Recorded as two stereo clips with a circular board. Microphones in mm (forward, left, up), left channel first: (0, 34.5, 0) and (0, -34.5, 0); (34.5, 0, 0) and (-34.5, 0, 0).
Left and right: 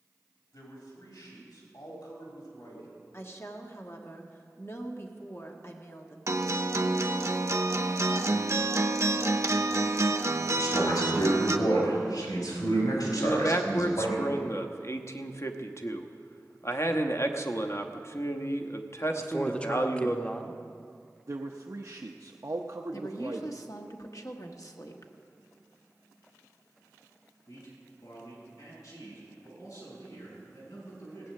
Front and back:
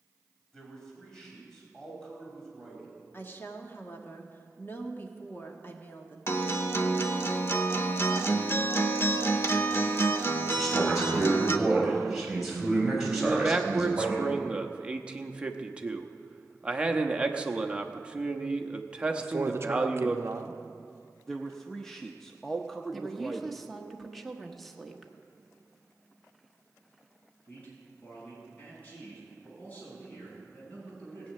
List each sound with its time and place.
0.5 s a man speaking: 85° left, 4.5 m
3.1 s a woman speaking: 50° left, 1.4 m
6.3 s a guitar: 50° right, 0.7 m
10.6 s a man speaking: 95° left, 4.5 m
13.2 s a man speaking: 110° left, 0.9 m
19.2 s a man speaking: 155° left, 0.8 m
21.3 s a man speaking: 80° right, 0.7 m
22.9 s a woman speaking: 90° left, 1.1 m
27.5 s a man speaking: 65° left, 6 m